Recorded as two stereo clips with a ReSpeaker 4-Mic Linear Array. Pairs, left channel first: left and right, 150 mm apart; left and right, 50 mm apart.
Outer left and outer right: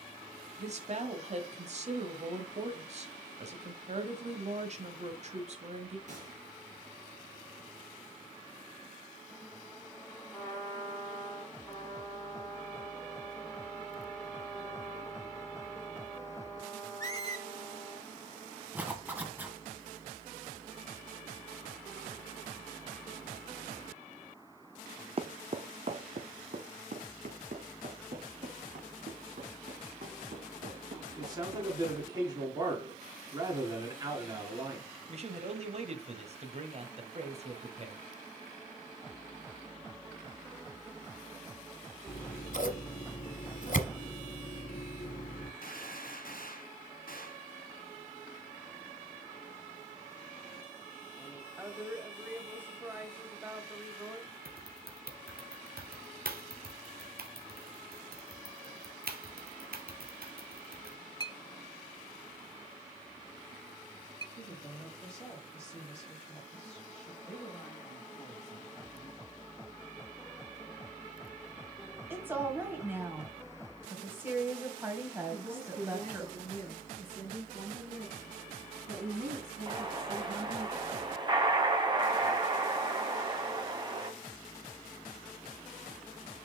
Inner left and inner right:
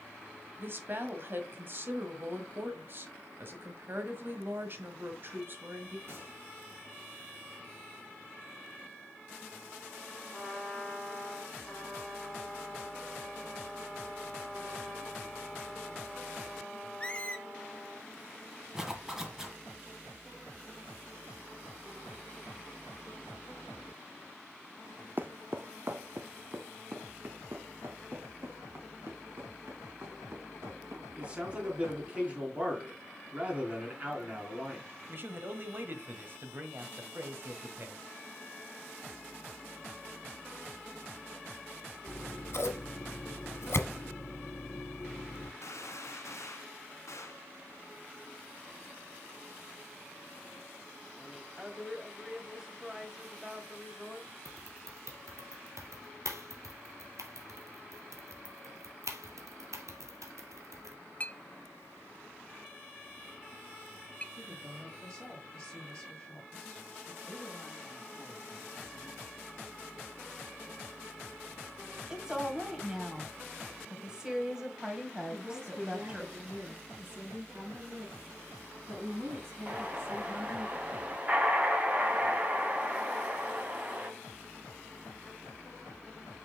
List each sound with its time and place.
0.6 s a woman speaking: 50° right (ahead or behind), 1.4 m
6.1 s a gunshot: 50° right (ahead or behind), 3.5 m
10.3 s a trumpet: 25° left (ahead or behind), 3 m
17.0 s a squeak: 25° left (ahead or behind), 1.0 m
18.8 s a zipper: 10° right (ahead or behind), 1.8 m
25.2 s footsteps: 40° right (ahead or behind), 0.6 m; by 32.2 s 65° right (ahead or behind), 4 m
31.2 s a man speaking: 25° right (ahead or behind), 3.5 m
35.1 s a man speaking: 45° right (ahead or behind), 1.2 m
42.1 s scissors: 60° left (ahead or behind), 1.1 m
45.6 s a gunshot: 70° left (ahead or behind), 0.9 m
51.2 s a woman speaking: 10° right (ahead or behind), 1.0 m
54.5 s typing on a keyboard: 90° right, 1.5 m
61.2 s a clink: 30° left (ahead or behind), 0.5 m
64.4 s a woman speaking: 10° left (ahead or behind), 2 m
67.2 s a man speaking: 20° left (ahead or behind), 1.5 m
72.1 s a woman speaking: 15° right (ahead or behind), 2 m
75.3 s a woman speaking: 65° right (ahead or behind), 4 m
79.7 s an explosion: 30° right (ahead or behind), 1.8 m